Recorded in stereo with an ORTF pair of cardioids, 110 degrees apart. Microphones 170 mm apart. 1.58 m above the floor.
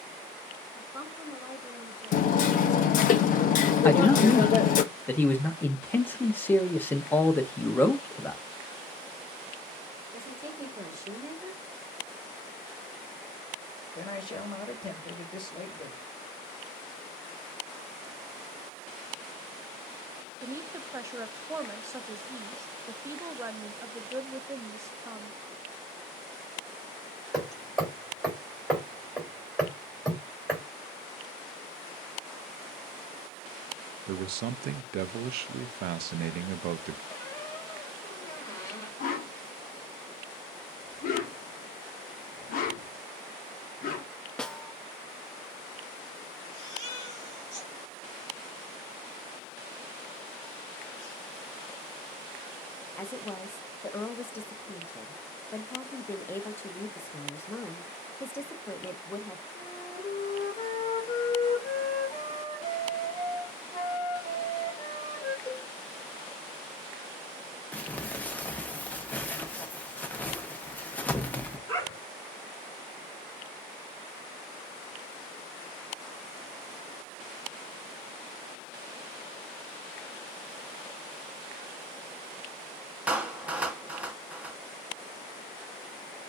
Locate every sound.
0.7 s a woman speaking: 5° right, 3.5 m
2.1 s hammering: 55° left, 0.7 m
3.8 s a man speaking: 10° left, 0.9 m
10.1 s a woman speaking: 15° right, 1.7 m
13.9 s a man speaking: 30° left, 2 m
20.4 s a woman speaking: 15° right, 0.6 m
27.3 s hammering: 5° left, 3.5 m
34.1 s a man speaking: 70° right, 0.5 m
37.1 s a squeak: 20° left, 1.7 m
39.0 s a whoosh: 55° left, 1.0 m
44.4 s a snare drum: 5° left, 0.6 m
46.5 s a baby crying: 25° left, 3.5 m
53.0 s a woman speaking: 15° left, 0.9 m
59.5 s a flute: 35° left, 2.5 m
65.5 s a cowbell: 10° left, 4 m
67.7 s crumpling: 10° left, 0.9 m
71.7 s a dog barking: 15° left, 4.5 m
83.1 s a clap: 10° right, 1.1 m